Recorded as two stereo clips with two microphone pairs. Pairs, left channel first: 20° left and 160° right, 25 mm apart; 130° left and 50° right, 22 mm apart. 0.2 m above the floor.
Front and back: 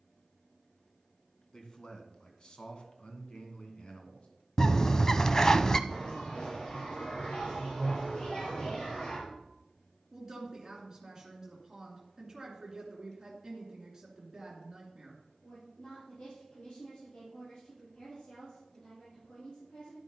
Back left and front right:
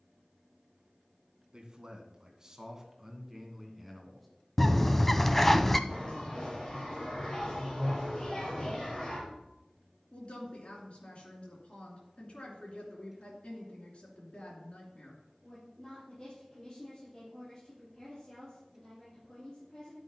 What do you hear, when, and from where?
1.5 s a man speaking: 30° right, 1.8 m; by 4.3 s 40° left, 2 m
4.6 s a bird: 55° left, 0.6 m
5.9 s a bell: 70° left, 4 m
10.1 s a woman speaking: 120° left, 3 m
15.4 s a woman speaking: 55° left, 5 m